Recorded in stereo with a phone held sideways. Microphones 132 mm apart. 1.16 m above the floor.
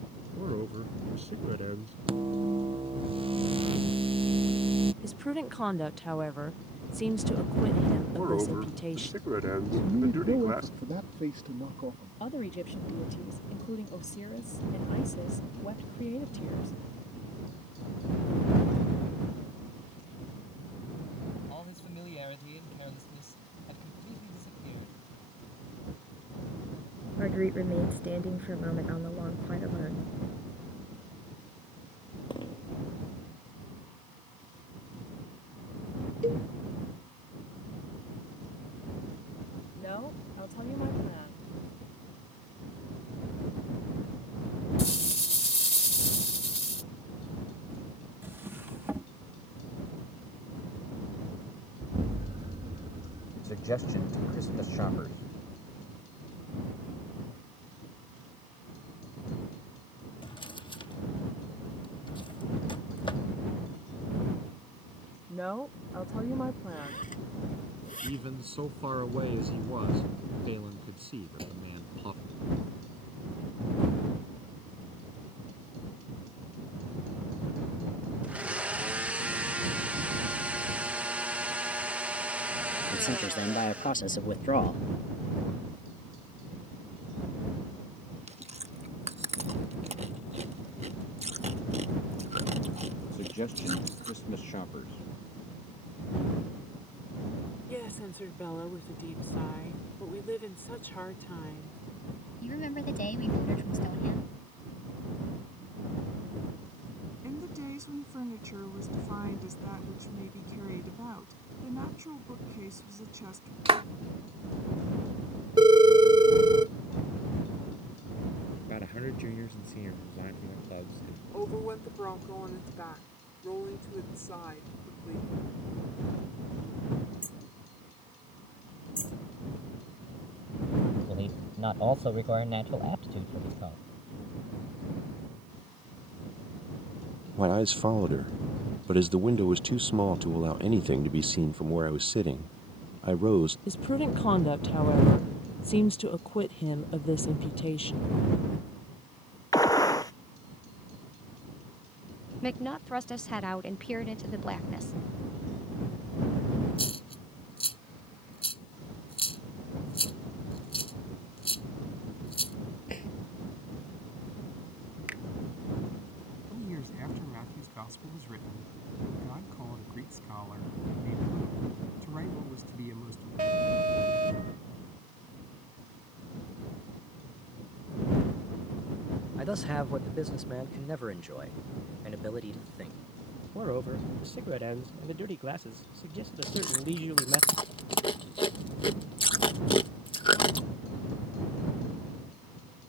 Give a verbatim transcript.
Moreover, your cigarette ends. His prudent conduct, however, seems to acquit him of Moreover, this imputation. Cigarette ends and the dirty glass for that face to knock off. Other Egyptian deities, including Osiris and Isis, wept creative tears. All his familiarity and carelessness had completely disappeared. Marguerite remained standing for a moment on the lawn quite alone. No, I'll tell you my plan. Suggestion to Christmas shoppers. No, I'll tell you my plan. Even so far away as he was, Balin could see that the man puffed. It centers them by a process of withdrawal. Suggestion to Christmas shoppers. Yes, answered Bella with a deep sigh, but we live in such hard times. You remember the day we wandered from Stonehenge? In the days when furniture was defined as that which may be carried about, the natural bookcase was a chest. About a hundred juniors and seniors resigned from their clubs. Over went the Bronco on its back, rolling to its side quickly. Will he not also require natural aptitude for this cause? My eyes followed her, but as the window was too small to allow anything to be seen from where I was sitting, I rose. His prudent conduct, however, seems to acquit him of this imputation. McNutt thrust his head out and peered into the blackness. Twenty years after Matthew's Gospel was written, God called a Greek scholar named Luke to write what was to be a most I thus have what the businessman can never enjoy, an ability to think. Moreover, the cigarette ends and the dirty glasses suggested a certain leisurely method.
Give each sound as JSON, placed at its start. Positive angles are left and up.
{"t": 0.4, "sound": "a man speaking", "side_deg": -55}
{"t": 2.1, "sound": "a microwave", "side_deg": -40}
{"t": 5.0, "sound": "a woman speaking", "side_deg": 0}
{"t": 8.1, "sound": "a man speaking", "side_deg": -30}
{"t": 9.7, "sound": "a man speaking", "side_deg": -75}
{"t": 12.2, "sound": "a woman speaking", "side_deg": 60}
{"t": 21.5, "sound": "a man speaking", "side_deg": 50}
{"t": 27.2, "sound": "a woman speaking", "side_deg": -15}
{"t": 32.3, "sound": "a dropped coin", "side_deg": 35}
{"t": 36.2, "sound": "a cowbell", "side_deg": -75}
{"t": 39.8, "sound": "a woman speaking", "side_deg": 70}
{"t": 44.8, "sound": "a rattle", "side_deg": 50}
{"t": 48.2, "sound": "a drawer", "side_deg": -15}
{"t": 51.8, "sound": "an explosion", "side_deg": -45}
{"t": 53.4, "sound": "a man speaking", "side_deg": 25}
{"t": 60.2, "sound": "a drawer", "side_deg": 35}
{"t": 65.3, "sound": "a woman speaking", "side_deg": -5}
{"t": 66.7, "sound": "a zipper", "side_deg": 80}
{"t": 68.0, "sound": "a man speaking", "side_deg": -45}
{"t": 71.4, "sound": "a pop", "side_deg": -45}
{"t": 78.2, "sound": "a blender", "side_deg": -10}
{"t": 82.9, "sound": "a man speaking", "side_deg": 80}
{"t": 88.3, "sound": "chewing", "side_deg": -55}
{"t": 93.1, "sound": "a man speaking", "side_deg": 60}
{"t": 97.7, "sound": "a woman speaking", "side_deg": 15}
{"t": 102.4, "sound": "a woman speaking", "side_deg": 80}
{"t": 107.2, "sound": "a woman speaking", "side_deg": -25}
{"t": 113.7, "sound": "a clap", "side_deg": -45}
{"t": 115.6, "sound": "a phone ringing", "side_deg": -30}
{"t": 118.7, "sound": "a man speaking", "side_deg": 85}
{"t": 121.3, "sound": "a woman speaking", "side_deg": 20}
{"t": 127.2, "sound": "hammering", "side_deg": 70}
{"t": 131.1, "sound": "a man speaking", "side_deg": -50}
{"t": 137.4, "sound": "a man speaking", "side_deg": -40}
{"t": 143.7, "sound": "a woman speaking", "side_deg": 45}
{"t": 149.5, "sound": "a gunshot", "side_deg": 25}
{"t": 152.4, "sound": "a woman speaking", "side_deg": 5}
{"t": 156.8, "sound": "a dropped coin", "side_deg": 45}
{"t": 162.9, "sound": "a drawer", "side_deg": 85}
{"t": 165.1, "sound": "a finger snap", "side_deg": -10}
{"t": 166.5, "sound": "a man speaking", "side_deg": -20}
{"t": 173.4, "sound": "an alarm", "side_deg": -80}
{"t": 179.4, "sound": "a man speaking", "side_deg": -5}
{"t": 183.6, "sound": "a man speaking", "side_deg": -45}
{"t": 186.4, "sound": "chewing", "side_deg": 40}